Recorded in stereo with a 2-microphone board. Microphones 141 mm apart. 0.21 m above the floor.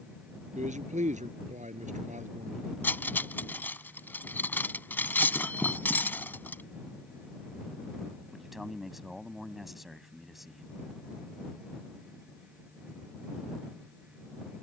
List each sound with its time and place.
0.6 s a man speaking: 65° right (ahead or behind)
2.8 s cutlery clinking: 15° left (ahead or behind)
8.3 s a man speaking: centre (ahead or behind)